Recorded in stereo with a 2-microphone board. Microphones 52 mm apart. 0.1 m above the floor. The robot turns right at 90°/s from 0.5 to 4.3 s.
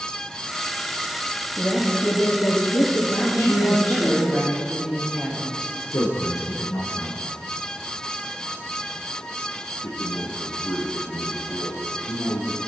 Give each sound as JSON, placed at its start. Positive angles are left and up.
{"t": 1.6, "sound": "a woman speaking", "azimuth_deg": -15, "distance_m": 2.5}
{"t": 3.4, "sound": "a woman speaking", "azimuth_deg": 100, "distance_m": 4.5}
{"t": 5.8, "sound": "a man speaking", "side_deg": 80, "distance_m": 5.0}
{"t": 9.8, "sound": "a man speaking", "side_deg": 70, "distance_m": 4.0}